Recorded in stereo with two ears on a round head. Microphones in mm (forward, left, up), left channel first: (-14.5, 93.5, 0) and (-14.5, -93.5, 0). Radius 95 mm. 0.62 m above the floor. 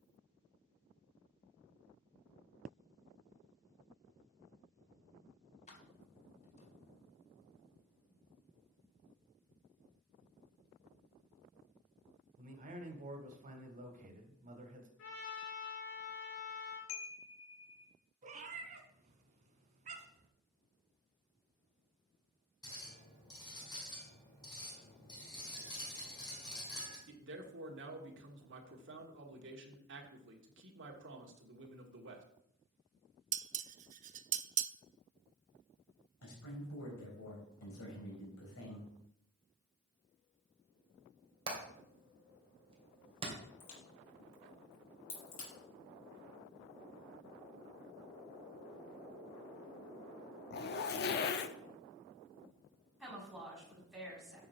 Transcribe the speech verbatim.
When the ironing board was finally located, Mother had... It therefore now becomes my profound obligation actively to keep my promise to the women of the West. I sprang forward, therefore, and Sir Henry did the same. Camouflage for their sex.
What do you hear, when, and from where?
5.7 s keys jangling: 35° left (ahead or behind), 1.9 m
12.4 s a man speaking: 40° right (ahead or behind), 1.7 m
15.0 s a trumpet: 70° left (ahead or behind), 4 m
16.9 s a chime: 65° left (ahead or behind), 1.0 m
18.2 s a cat meowing: 35° right (ahead or behind), 1.1 m
22.6 s a clink: 20° left (ahead or behind), 4 m
27.1 s a man speaking: 60° right (ahead or behind), 1.5 m
33.3 s dishes clattering: 35° right (ahead or behind), 0.5 m
36.2 s a man speaking: 75° left (ahead or behind), 4 m
41.5 s hammering: 25° right (ahead or behind), 2.5 m
43.6 s a crack: 85° left, 5.5 m
50.5 s a zipper: 50° left (ahead or behind), 0.7 m
53.0 s a woman speaking: centre (ahead or behind), 4 m